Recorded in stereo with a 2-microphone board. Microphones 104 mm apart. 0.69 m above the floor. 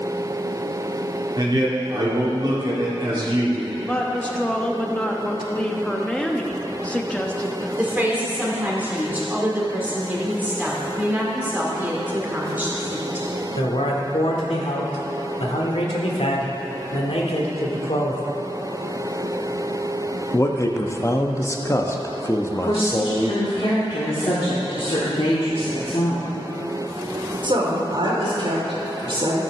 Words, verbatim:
And yet I won't look at it as you do. But Miss Droll would not want to leave her mammy, suggested Bill. The phrase is sometimes used, although the person giving stuff may not be salty and is encouraged to eat. There were the poor to be helped, the hungry to be fed, the naked to be clothed. What a profound disgust fills my soul. And character is subject to certain dangers of its own. So I was kept for seven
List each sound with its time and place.
1.4 s a man speaking: 40° right (ahead or behind), 1.7 m
3.8 s a woman speaking: 10° left (ahead or behind), 0.8 m
7.8 s a woman speaking: 20° right (ahead or behind), 1.8 m
13.6 s a man speaking: 75° left (ahead or behind), 1.4 m
20.3 s a man speaking: 25° left (ahead or behind), 0.6 m
22.6 s a woman speaking: 55° left (ahead or behind), 1.3 m
27.4 s a woman speaking: 50° right (ahead or behind), 1.9 m